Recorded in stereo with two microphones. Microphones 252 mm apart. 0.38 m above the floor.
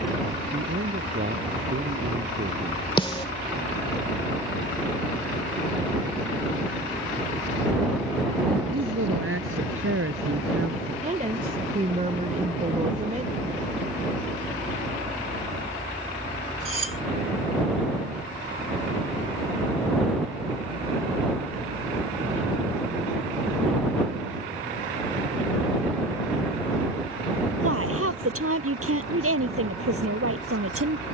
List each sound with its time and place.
0.5 s a man speaking: 50° right (ahead or behind); by 2.9 s 45° right (ahead or behind)
3.0 s a snare drum: 20° left (ahead or behind)
8.7 s a man speaking: 60° right (ahead or behind)
11.0 s a woman speaking: 30° right (ahead or behind)
16.6 s cutlery clinking: 65° left (ahead or behind)
27.6 s a woman speaking: 65° right (ahead or behind)